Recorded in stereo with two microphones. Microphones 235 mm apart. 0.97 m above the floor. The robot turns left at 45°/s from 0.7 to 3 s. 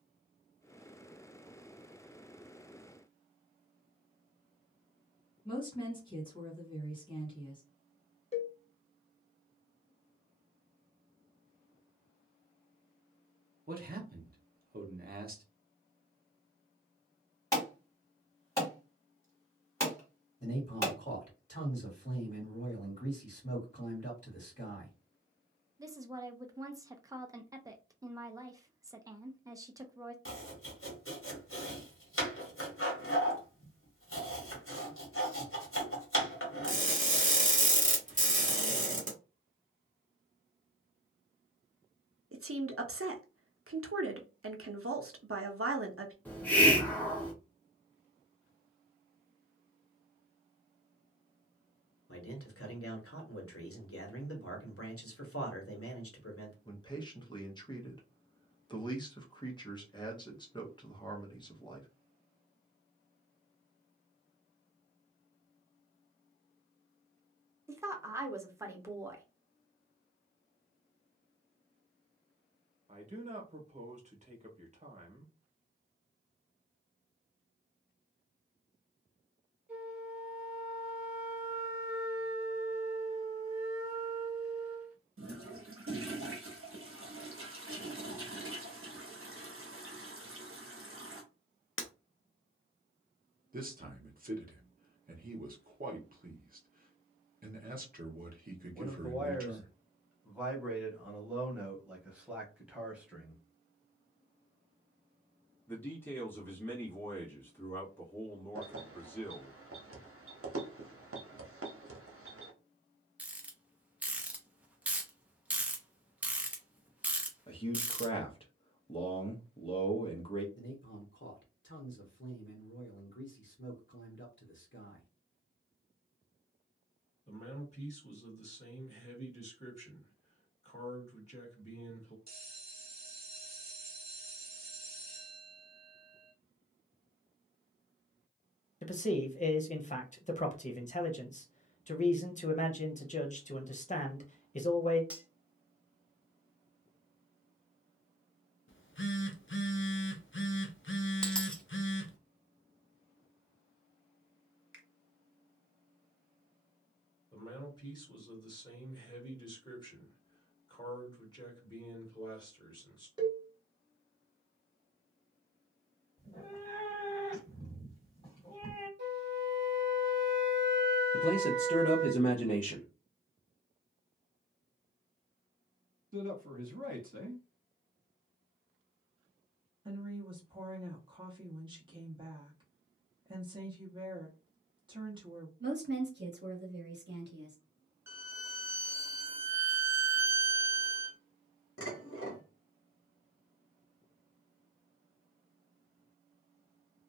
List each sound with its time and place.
5.5 s a woman speaking: 20° left (ahead or behind), 1.6 m
8.3 s a cowbell: 30° left (ahead or behind), 0.7 m
13.7 s a man speaking: 40° right (ahead or behind), 0.8 m
17.5 s an alarm: 15° left (ahead or behind), 1.9 m
20.4 s a man speaking: 30° left (ahead or behind), 1.3 m
25.8 s a woman speaking: 15° right (ahead or behind), 0.5 m
30.2 s chopping: 65° left (ahead or behind), 1.1 m
36.6 s crushing: 35° right (ahead or behind), 1.1 m
42.3 s a woman speaking: 70° right (ahead or behind), 0.6 m
46.2 s a hiss: 5° left (ahead or behind), 1.0 m
52.1 s a man speaking: 70° left (ahead or behind), 1.0 m
56.6 s a man speaking: 20° left (ahead or behind), 0.8 m
67.7 s a woman speaking: 10° right (ahead or behind), 0.6 m
72.9 s a man speaking: 30° right (ahead or behind), 1.0 m
79.7 s a flute: 5° right (ahead or behind), 0.8 m
85.2 s a toilet flushing: 60° right (ahead or behind), 0.9 m
91.8 s breaking glass: 60° left (ahead or behind), 0.5 m
93.5 s a man speaking: 40° right (ahead or behind), 0.9 m
98.8 s a man speaking: 5° right (ahead or behind), 0.9 m
105.7 s a man speaking: 10° left (ahead or behind), 1.1 m
108.5 s keys jangling: 70° right (ahead or behind), 0.8 m
113.2 s a rattle: 5° right (ahead or behind), 0.6 m
117.5 s a man speaking: 25° left (ahead or behind), 0.9 m
120.5 s a man speaking: 50° left (ahead or behind), 0.8 m
127.3 s a man speaking: 30° left (ahead or behind), 1.6 m
132.3 s a bell: 40° right (ahead or behind), 1.1 m
138.8 s a man speaking: 30° left (ahead or behind), 0.7 m
145.1 s cutlery clinking: 5° right (ahead or behind), 0.5 m
148.7 s a phone buzzing: 55° left (ahead or behind), 0.5 m
151.2 s a dropped coin: 5° left (ahead or behind), 0.6 m
154.7 s a finger snap: 50° right (ahead or behind), 0.6 m
157.3 s a man speaking: 20° left (ahead or behind), 1.4 m
163.2 s a cowbell: 20° right (ahead or behind), 0.8 m
166.2 s a cat meowing: 25° left (ahead or behind), 1.5 m
169.0 s a flute: 50° right (ahead or behind), 0.8 m
171.1 s a man speaking: 30° left (ahead or behind), 0.6 m
176.1 s a man speaking: 40° right (ahead or behind), 1.5 m
179.8 s a woman speaking: 20° right (ahead or behind), 0.7 m
185.6 s a woman speaking: 50° right (ahead or behind), 1.1 m
188.1 s a violin: 10° right (ahead or behind), 0.6 m
191.8 s dishes clattering: 70° left (ahead or behind), 1.1 m